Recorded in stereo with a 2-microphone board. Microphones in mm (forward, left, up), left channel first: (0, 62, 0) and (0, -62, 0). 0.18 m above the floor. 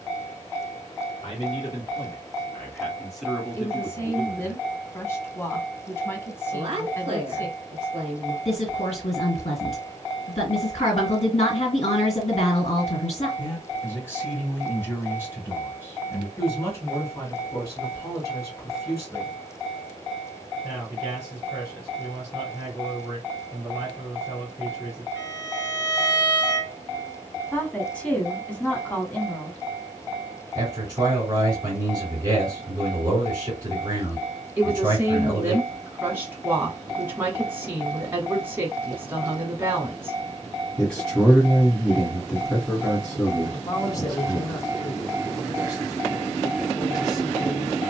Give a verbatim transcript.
I'm in need of employment. I've had considerable to do with the same limp, crushed walk, which Mike had seen at Ed Six, explained. This, of course, was unpleasant. But Missus Carbuncle did not have the honors of the battle all to herself. That is exceedingly injurious to dogs. And he was much mortified, of course, and apologized profusely. Now, the gas is precious. We must not haggle over it in the life of a fellow creature is it. Prophet, too, is not called Emerald. After a trial rise by means of the gas, I'm going to lower the ship to the ground. It was the same limp, crushed walk which Mike had seen when Edward's safety still hung in the balance. The extraordinary meeting of the Pepper God Silver. Acknowledge that we cannot hear you. Yes, we can see you.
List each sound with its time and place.
1.2 s a man speaking: 45° left (ahead or behind), 1.3 m; by 4.6 s 15° right (ahead or behind), 1.8 m
3.6 s a woman speaking: 20° left (ahead or behind), 1.1 m
6.5 s a woman speaking: 40° right (ahead or behind), 2.5 m
8.4 s a woman speaking: 55° left (ahead or behind), 2.0 m
13.4 s a man speaking: 20° left (ahead or behind), 1.0 m
16.4 s a woman speaking: 25° left (ahead or behind), 1.8 m
20.6 s a man speaking: 25° right (ahead or behind), 2.0 m
25.2 s a violin: 10° right (ahead or behind), 1.0 m
27.5 s a woman speaking: 10° left (ahead or behind), 1.1 m
30.6 s a man speaking: 30° right (ahead or behind), 3 m
34.6 s a woman speaking: 15° right (ahead or behind), 1.1 m
40.8 s a man speaking: 5° left (ahead or behind), 1.3 m
43.5 s a man speaking: 30° left (ahead or behind), 1.2 m